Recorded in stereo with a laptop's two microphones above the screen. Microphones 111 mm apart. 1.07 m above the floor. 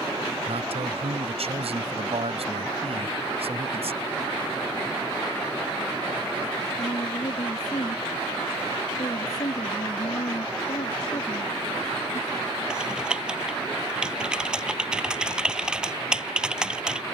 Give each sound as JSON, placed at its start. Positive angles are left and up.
{"t": 0.5, "sound": "a man speaking", "side_deg": -75}
{"t": 6.8, "sound": "a woman speaking", "side_deg": 75}
{"t": 12.7, "sound": "typing on a keyboard", "side_deg": -10}